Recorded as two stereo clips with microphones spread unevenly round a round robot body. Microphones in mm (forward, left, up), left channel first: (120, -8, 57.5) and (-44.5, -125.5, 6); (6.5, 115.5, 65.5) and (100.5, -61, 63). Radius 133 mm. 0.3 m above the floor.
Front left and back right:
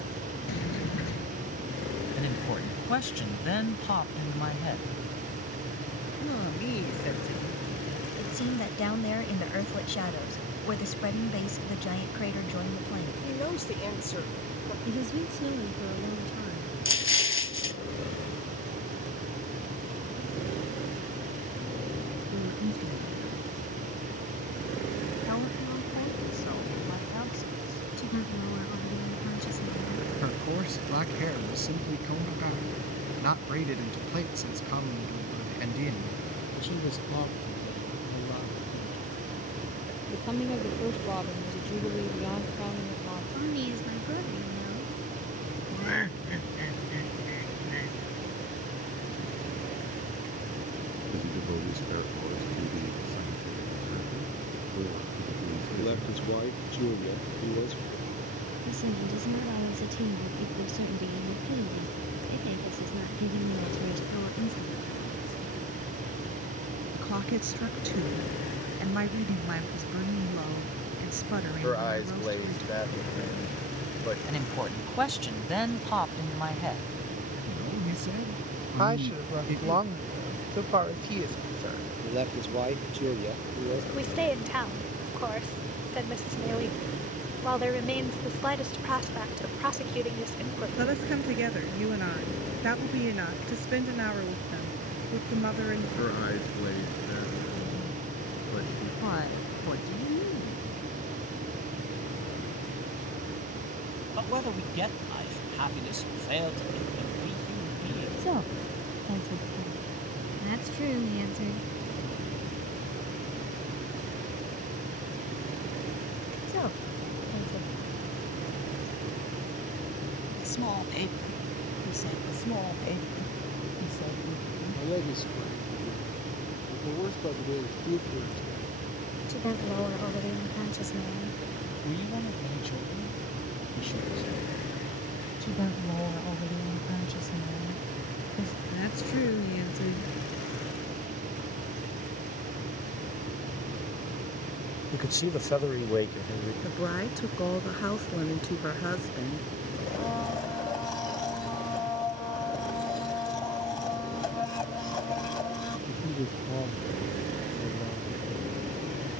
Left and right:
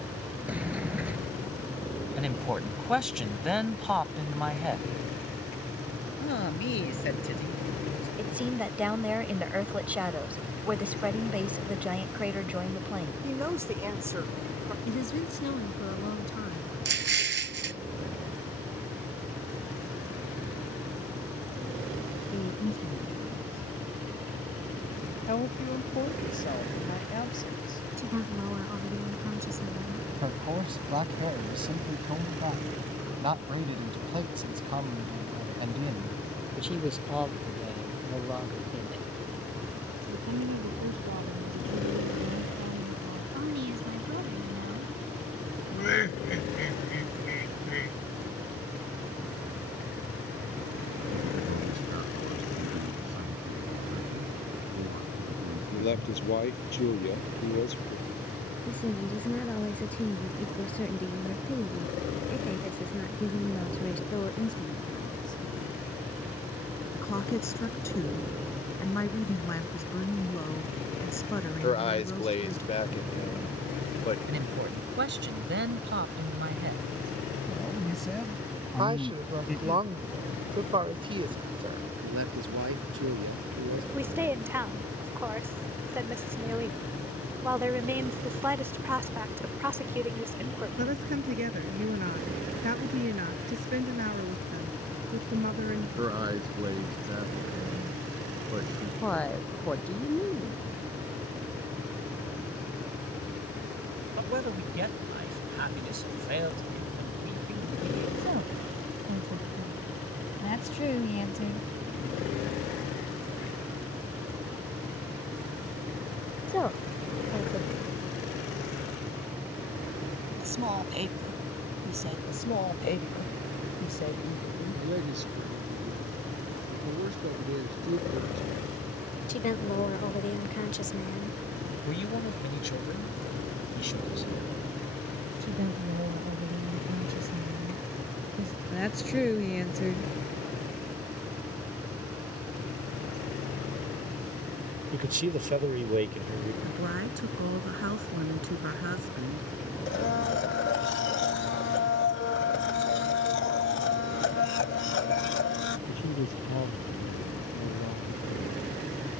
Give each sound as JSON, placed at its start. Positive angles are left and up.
{"t": 0.5, "sound": "a sliding door", "azimuth_deg": 20}
{"t": 2.2, "sound": "a man speaking", "azimuth_deg": 25}
{"t": 6.2, "sound": "a man speaking", "azimuth_deg": 90}
{"t": 8.2, "sound": "a woman speaking", "azimuth_deg": 20}
{"t": 13.2, "sound": "a woman speaking", "azimuth_deg": -10}
{"t": 14.8, "sound": "a woman speaking", "azimuth_deg": 160}
{"t": 16.9, "sound": "an explosion", "azimuth_deg": -30}
{"t": 22.3, "sound": "a woman speaking", "azimuth_deg": -175}
{"t": 25.3, "sound": "a woman speaking", "azimuth_deg": 70}
{"t": 28.0, "sound": "a woman speaking", "azimuth_deg": 15}
{"t": 30.2, "sound": "a man speaking", "azimuth_deg": -125}
{"t": 36.6, "sound": "a man speaking", "azimuth_deg": 25}
{"t": 40.1, "sound": "a woman speaking", "azimuth_deg": -50}
{"t": 43.3, "sound": "a woman speaking", "azimuth_deg": -105}
{"t": 45.7, "sound": "laughter", "azimuth_deg": 130}
{"t": 51.1, "sound": "a man speaking", "azimuth_deg": -95}
{"t": 55.7, "sound": "a man speaking", "azimuth_deg": 85}
{"t": 58.7, "sound": "a woman speaking", "azimuth_deg": -160}
{"t": 64.1, "sound": "a woman speaking", "azimuth_deg": 50}
{"t": 66.9, "sound": "a woman speaking", "azimuth_deg": -165}
{"t": 71.6, "sound": "a man speaking", "azimuth_deg": 120}
{"t": 74.3, "sound": "a man speaking", "azimuth_deg": -65}
{"t": 77.5, "sound": "a man speaking", "azimuth_deg": -155}
{"t": 78.8, "sound": "a woman speaking", "azimuth_deg": -115}
{"t": 82.0, "sound": "a man speaking", "azimuth_deg": -90}
{"t": 83.9, "sound": "a woman speaking", "azimuth_deg": -120}
{"t": 90.8, "sound": "a woman speaking", "azimuth_deg": -120}
{"t": 96.0, "sound": "a man speaking", "azimuth_deg": 5}
{"t": 99.0, "sound": "a woman speaking", "azimuth_deg": 35}
{"t": 104.2, "sound": "a man speaking", "azimuth_deg": -100}
{"t": 108.2, "sound": "a woman speaking", "azimuth_deg": -100}
{"t": 110.4, "sound": "a woman speaking", "azimuth_deg": 175}
{"t": 116.5, "sound": "a woman speaking", "azimuth_deg": 35}
{"t": 120.4, "sound": "a woman speaking", "azimuth_deg": -5}
{"t": 122.3, "sound": "a woman speaking", "azimuth_deg": 90}
{"t": 124.7, "sound": "a man speaking", "azimuth_deg": -30}
{"t": 129.3, "sound": "a woman speaking", "azimuth_deg": 125}
{"t": 131.8, "sound": "a man speaking", "azimuth_deg": 110}
{"t": 135.4, "sound": "a woman speaking", "azimuth_deg": -40}
{"t": 138.7, "sound": "a woman speaking", "azimuth_deg": 30}
{"t": 144.9, "sound": "a man speaking", "azimuth_deg": -50}
{"t": 146.6, "sound": "a woman speaking", "azimuth_deg": -40}
{"t": 149.9, "sound": "a blender", "azimuth_deg": 115}
{"t": 155.9, "sound": "a man speaking", "azimuth_deg": 115}